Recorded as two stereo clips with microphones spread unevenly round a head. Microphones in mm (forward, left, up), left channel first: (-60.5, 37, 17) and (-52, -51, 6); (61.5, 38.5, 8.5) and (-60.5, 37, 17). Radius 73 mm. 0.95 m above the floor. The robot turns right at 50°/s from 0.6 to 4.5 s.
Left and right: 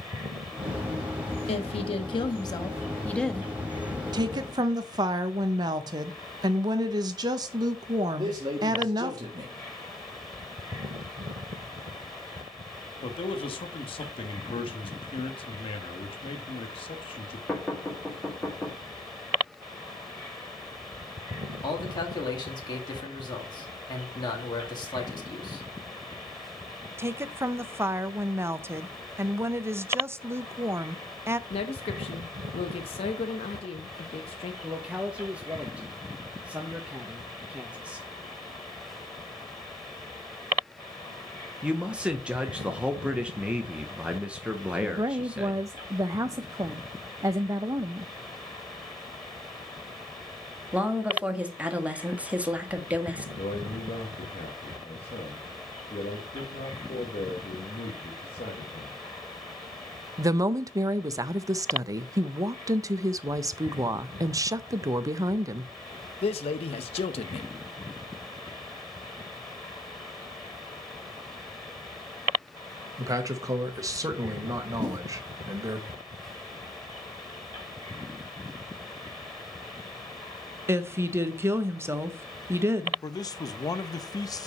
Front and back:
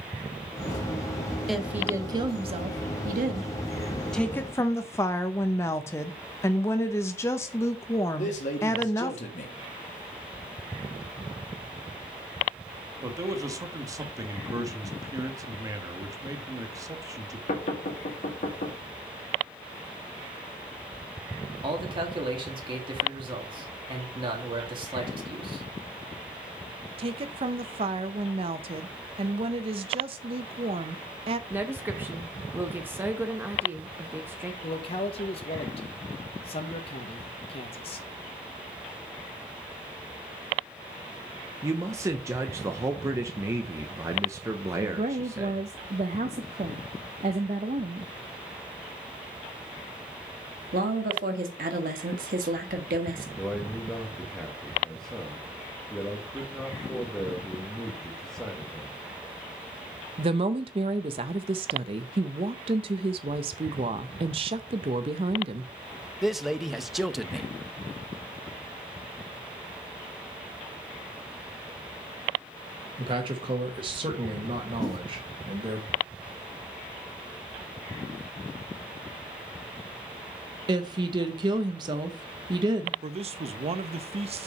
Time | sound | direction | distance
1.5 | a woman speaking | 90° left | 1.2 m
4.1 | a woman speaking | 80° right | 0.6 m
8.2 | a man speaking | 30° right | 1.5 m
13.0 | a man speaking | 115° left | 1.2 m
17.5 | knocking | 10° left | 1.7 m
21.6 | a man speaking | 130° left | 2.5 m
27.0 | a woman speaking | 135° right | 0.6 m
31.5 | a woman speaking | 105° left | 0.8 m
34.6 | a man speaking | 15° right | 1.1 m
41.6 | a man speaking | 130° right | 0.6 m
44.8 | a woman speaking | 135° right | 0.5 m
50.7 | a woman speaking | 160° right | 1.4 m
53.4 | a man speaking | 85° left | 1.4 m
60.2 | a woman speaking | 130° right | 0.5 m
66.2 | a man speaking | 90° left | 0.7 m
73.0 | a man speaking | 125° right | 1.2 m
74.8 | a whoosh | 55° right | 1.4 m
80.7 | a woman speaking | 125° right | 0.8 m
83.0 | a man speaking | 145° left | 0.7 m